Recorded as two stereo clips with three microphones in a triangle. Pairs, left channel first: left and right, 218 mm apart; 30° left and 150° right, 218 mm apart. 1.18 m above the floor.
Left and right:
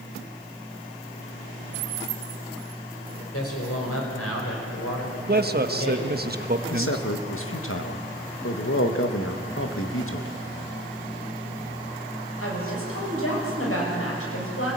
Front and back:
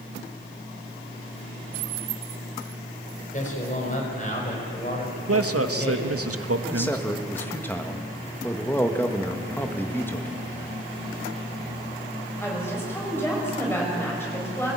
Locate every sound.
3.3 s a man speaking: 85° left, 5.5 m
5.3 s a man speaking: 140° right, 1.2 m
6.7 s a man speaking: 110° left, 1.6 m
12.4 s a woman speaking: 110° left, 6.5 m